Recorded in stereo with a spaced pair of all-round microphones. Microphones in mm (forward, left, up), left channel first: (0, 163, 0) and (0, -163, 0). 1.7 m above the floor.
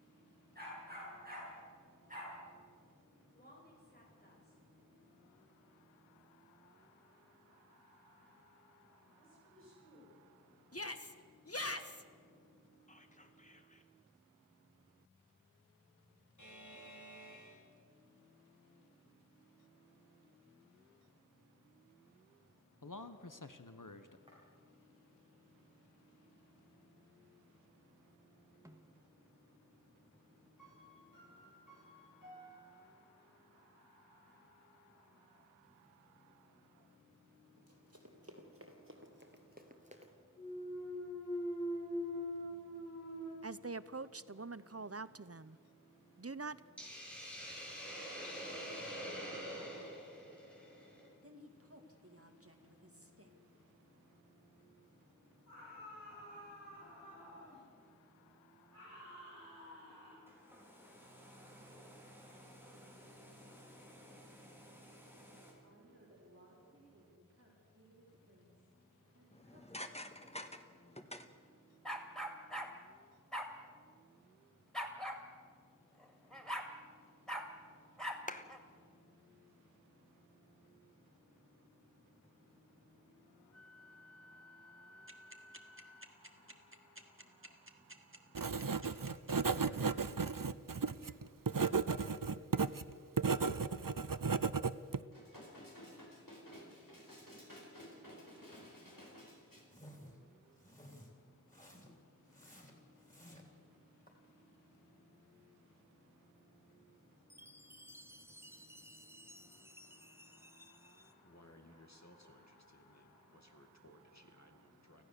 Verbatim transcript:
Yes! Yes! I can be a bit. A long procession emerged. As they approached, the woman called out to them, "Do not..." Then he poked the object with his stick. Yourself so interested in me. What's her retort? Did she hide you?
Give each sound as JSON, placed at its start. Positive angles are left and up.
{"t": 0.6, "sound": "a dog barking", "side_deg": -30, "distance_m": 9.0}
{"t": 3.3, "sound": "a woman speaking", "side_deg": 30, "distance_m": 7.0}
{"t": 9.2, "sound": "a woman speaking", "side_deg": 40, "distance_m": 6.0}
{"t": 10.7, "sound": "a shout", "side_deg": 45, "distance_m": 1.3}
{"t": 12.9, "sound": "whispering", "side_deg": 25, "distance_m": 1.5}
{"t": 16.4, "sound": "a buzzer", "side_deg": 65, "distance_m": 3.0}
{"t": 22.8, "sound": "a man speaking", "side_deg": 70, "distance_m": 1.0}
{"t": 24.3, "sound": "footsteps", "side_deg": -15, "distance_m": 9.0}
{"t": 28.6, "sound": "a snare drum", "side_deg": -10, "distance_m": 1.4}
{"t": 30.6, "sound": "a piano", "side_deg": 75, "distance_m": 8.5}
{"t": 37.6, "sound": "running footsteps", "side_deg": -50, "distance_m": 3.0}
{"t": 40.4, "sound": "a clunk", "side_deg": 75, "distance_m": 6.5}
{"t": 43.4, "sound": "a woman speaking", "side_deg": -45, "distance_m": 0.5}
{"t": 46.8, "sound": "a hiss", "side_deg": 5, "distance_m": 7.0}
{"t": 51.2, "sound": "a woman speaking", "side_deg": -45, "distance_m": 2.0}
{"t": 55.5, "sound": "a scream", "side_deg": 55, "distance_m": 8.5}
{"t": 60.3, "sound": "a hair dryer", "side_deg": -5, "distance_m": 3.5}
{"t": 65.6, "sound": "a woman speaking", "side_deg": -45, "distance_m": 4.5}
{"t": 69.3, "sound": "dishes clattering", "side_deg": 20, "distance_m": 1.0}
{"t": 71.8, "sound": "a dog barking", "side_deg": 0, "distance_m": 2.0}
{"t": 78.3, "sound": "a clap", "side_deg": 25, "distance_m": 0.9}
{"t": 83.5, "sound": "a flute", "side_deg": 50, "distance_m": 0.8}
{"t": 85.1, "sound": "ticking", "side_deg": -40, "distance_m": 1.5}
{"t": 88.3, "sound": "writing", "side_deg": -80, "distance_m": 0.5}
{"t": 95.1, "sound": "dishes clattering", "side_deg": 80, "distance_m": 5.0}
{"t": 99.7, "sound": "a whoosh", "side_deg": 25, "distance_m": 3.5}
{"t": 104.1, "sound": "footsteps", "side_deg": 25, "distance_m": 2.5}
{"t": 107.3, "sound": "a chime", "side_deg": -10, "distance_m": 0.9}
{"t": 111.2, "sound": "a man speaking", "side_deg": 55, "distance_m": 2.0}